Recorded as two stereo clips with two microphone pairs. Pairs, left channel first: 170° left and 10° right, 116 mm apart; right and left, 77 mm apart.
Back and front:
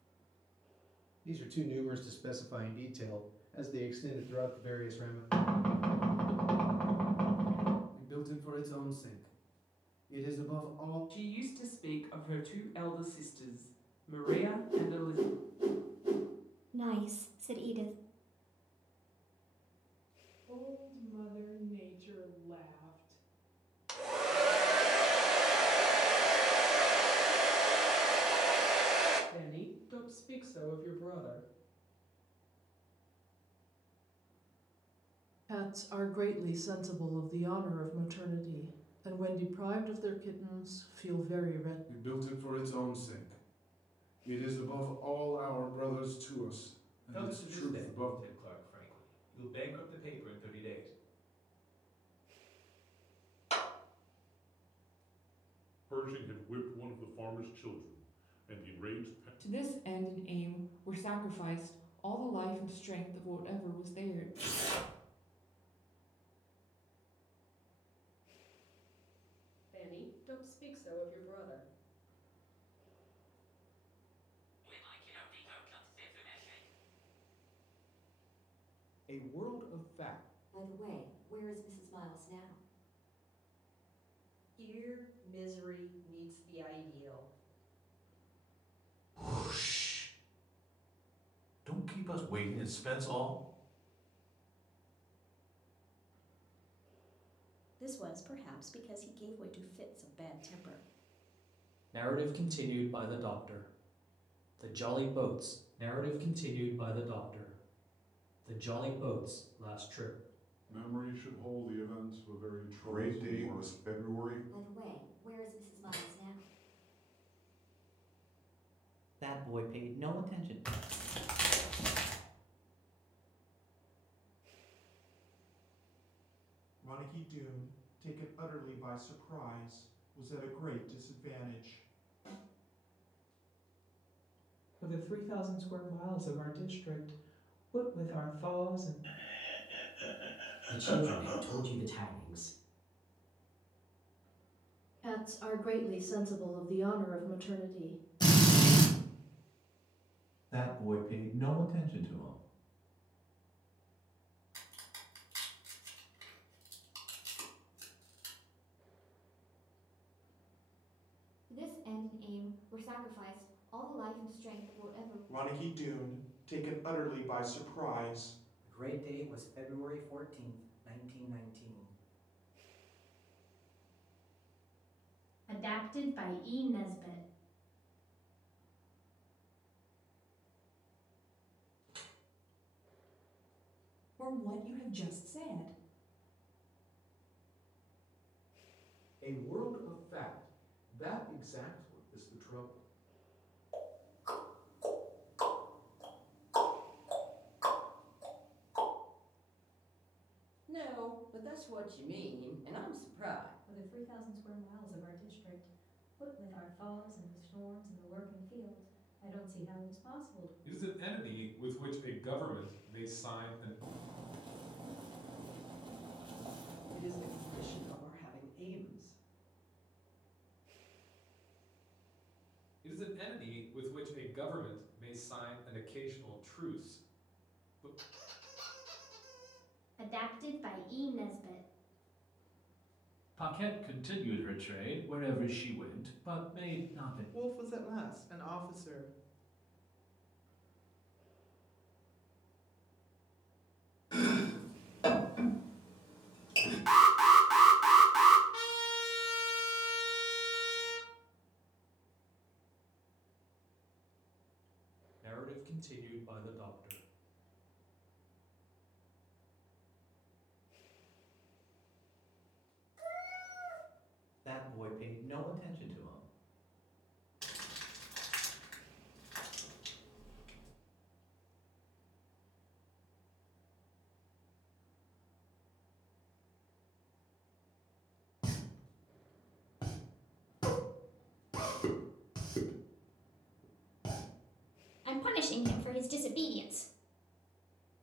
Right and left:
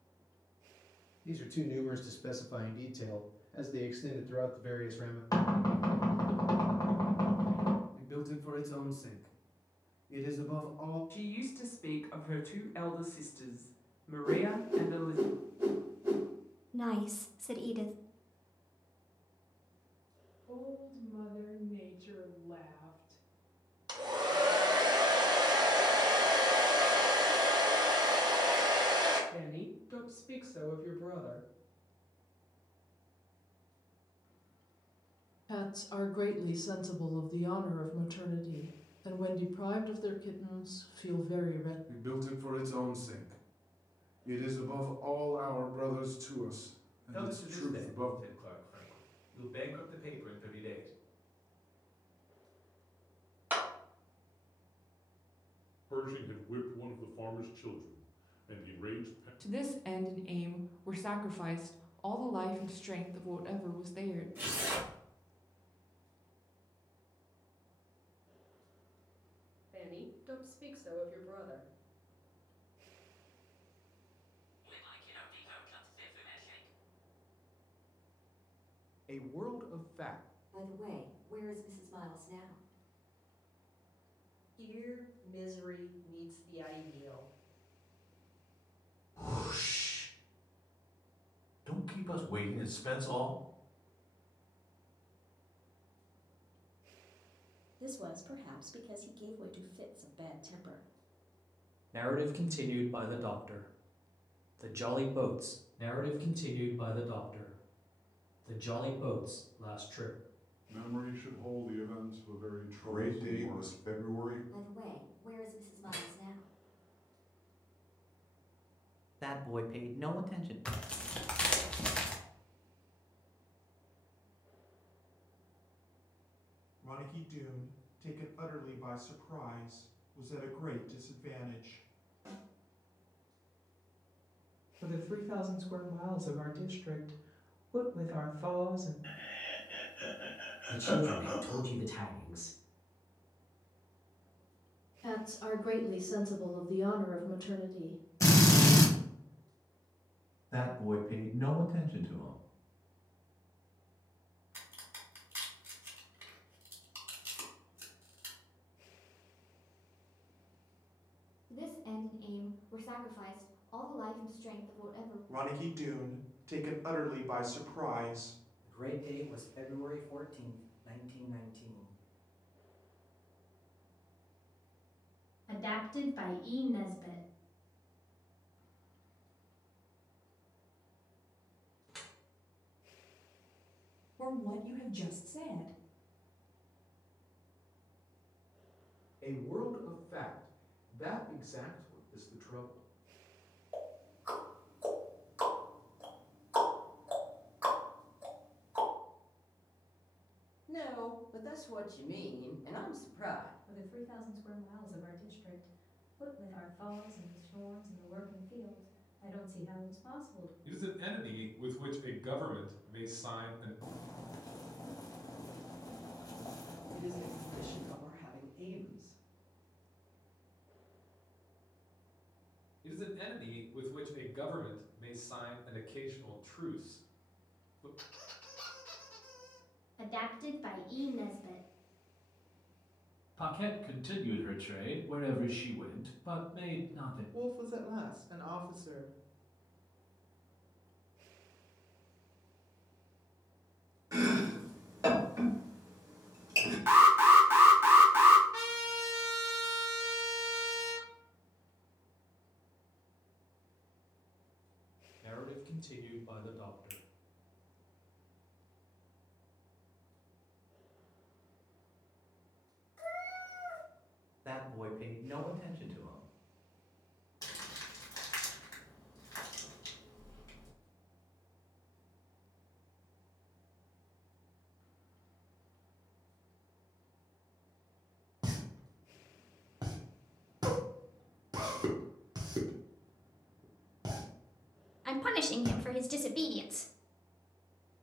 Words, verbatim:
These are too numerous to specify in detail, as they extended throughout the various ramifications. We built it for its own sake. It is above all... She used to speak of her two elder sisters, Maria and Elizabeth. Nice, said Edith. Old Mother Nature laughed. Penny, don't speak so of your brother. Cats are greatly sensible of the honor of maternity, and when deprived of their kittens, feel very wretched. We built it for its own sake. It is above all our brothers to us, and Tell its truth is above... said Clark Franklin. You'll bankrupt the paper in thirty days. Pershing had whipped one of the farmer's children, and the enraged... To this end and aim were sacrificed all the life and strength of whatever was there. Fanny, don't speak so of your brother. A world of fact. By the way, where is Missus Miles now? Here, misery meets the ideal. Whoosh! Don't keep us waiting in suspense all. This was perhaps because he gave way to fits of bad temper. Narrative continued by the Doctor. The Jolly Boats. Narrative continued by the Doctor. The Jolly Boats' last trip. Memory should hold the events of a very troublesome Great date was February. By the way, where is Missus Miles now? That boy paid no attention. Monarchy Doom, taken utterly by surprise, was at a great disadvantage. For the three thousand square miles of our district, what with our thaws and... The children have told you the tidings. Cats are greatly sensible of the honor of maternity. That boy paid no attention to him. To this end and aim were sacrificed all the life and strength of whatever... Ronaghy Doon, taken utterly by surprise. The great date was February fourteenth, nineteen nineteen. Adapted by E. Nesbitt. For what you have just said. A world of fact. That exactly is the trouble. No, but that's what you mean, and I'm surprised. For the three thousand square miles of our district, what with our thaws and the storms and the working fields, I don't see how it's possible. It is an entity with which a government may sign an... It is an expression of our having aims. It is an entity with which a government may sign an occasional truce. Look. Adapted by E. Nesbitt. Paquette continued her trade wherever she went, but made nothing. Wolfe was at last an officer. Narrative continued by the Doctor. That boy paid no attention to him. I'm punishing him for his disobedience.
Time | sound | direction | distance
1.2 | a man speaking | 30° right | 1.2 m
5.3 | knocking | 110° right | 0.9 m
8.0 | a man speaking | 135° right | 0.9 m
11.1 | a woman speaking | 150° right | 1.0 m
14.2 | a whoosh | 35° left | 1.3 m
16.7 | a woman speaking | 5° right | 0.6 m
20.5 | a woman speaking | 40° right | 1.3 m
23.9 | a hair dryer | 75° left | 0.6 m
29.3 | a woman speaking | 135° right | 1.9 m
35.5 | a woman speaking | 70° right | 0.6 m
41.9 | a man speaking | 140° left | 1.0 m
47.1 | a man speaking | 150° right | 1.6 m
53.5 | a clap | 155° left | 1.1 m
55.9 | a man speaking | 115° right | 0.8 m
59.4 | a woman speaking | 175° right | 0.7 m
64.3 | tearing paper | 150° left | 1.5 m
69.7 | a woman speaking | 160° left | 1.0 m
74.6 | whispering | 115° right | 1.3 m
79.1 | a man speaking | 170° right | 0.5 m
80.5 | a woman speaking | 145° left | 1.3 m
84.6 | a woman speaking | 70° right | 1.7 m
89.2 | a whoosh | 105° right | 1.6 m
91.7 | a man speaking | 100° right | 1.4 m
97.8 | a woman speaking | 80° left | 0.7 m
101.9 | a man speaking | 40° left | 0.7 m
105.8 | a man speaking | 60° right | 1.7 m
110.7 | a man speaking | 35° left | 1.4 m
112.7 | a man speaking | 90° right | 1.3 m
114.5 | a woman speaking | 65° right | 1.3 m
115.9 | dripping | 140° right | 1.9 m
119.2 | a man speaking | straight ahead | 0.5 m
120.7 | tearing paper | 130° right | 0.7 m
126.8 | a man speaking | 140° right | 2.0 m
132.2 | a snare drum | 140° left | 1.5 m
134.8 | a woman speaking | 140° left | 1.4 m
139.0 | laughter | 155° right | 1.1 m
140.7 | a woman speaking | 145° right | 1.5 m
145.0 | a woman speaking | 115° right | 1.4 m
148.2 | a drill | 140° right | 0.9 m
150.5 | a man speaking | 140° right | 2 m
154.5 | a crack | 40° left | 1.4 m
161.5 | a woman speaking | 60° right | 0.8 m
165.3 | a man speaking | 140° left | 1.1 m
168.6 | a man speaking | 85° right | 1.6 m
175.5 | a woman speaking | 120° right | 1.7 m
181.9 | dripping | straight ahead | 0.7 m
184.2 | a woman speaking | 110° right | 1.0 m
189.2 | a man speaking | 150° right | 1.5 m
193.7 | ticking | 140° left | 1.3 m
200.7 | a woman speaking | 50° right | 0.9 m
203.7 | a woman speaking | 140° right | 2 m
210.7 | a man speaking | 115° left | 1.2 m
213.8 | boiling | 55° right | 0.7 m
216.9 | a man speaking | 135° left | 1.3 m
222.8 | a man speaking | 100° right | 1.2 m
228.0 | a squeak | 30° right | 1.4 m
230.0 | a woman speaking | 75° right | 1.5 m
233.4 | a man speaking | 105° right | 1.6 m
237.3 | a woman speaking | 80° left | 0.8 m
244.1 | chopping | 125° left | 1.3 m
246.9 | an alarm | 75° left | 0.7 m
248.5 | a trumpet | 125° left | 1.4 m
255.2 | a man speaking | 75° right | 0.9 m
256.9 | a finger snap | straight ahead | 0.6 m
263.0 | a cat meowing | 35° right | 1.3 m
264.4 | a man speaking | 155° left | 1.3 m
267.4 | crumpling | 105° right | 1.8 m
278.4 | a pop | 120° left | 0.8 m
285.1 | a woman speaking | 175° right | 0.6 m